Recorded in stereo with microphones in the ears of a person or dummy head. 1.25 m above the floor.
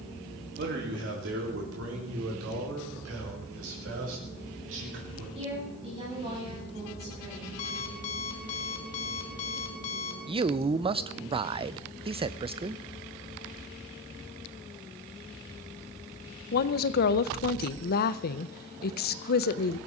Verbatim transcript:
letter you have there would bring you a dollar a pound as fast as she could work. Here, the young lawyer minutes frame. You must ride, he said briskly. One was a girl of twenty, laughing, exquisitely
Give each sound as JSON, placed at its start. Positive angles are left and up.
{"t": 0.6, "sound": "a man speaking", "side_deg": -60, "distance_m": 3.5}
{"t": 5.3, "sound": "a woman speaking", "side_deg": -30, "distance_m": 8.0}
{"t": 7.6, "sound": "an alarm clock", "side_deg": 40, "distance_m": 2.0}
{"t": 10.3, "sound": "a man speaking", "side_deg": -30, "distance_m": 0.6}
{"t": 16.5, "sound": "a woman speaking", "side_deg": 55, "distance_m": 0.7}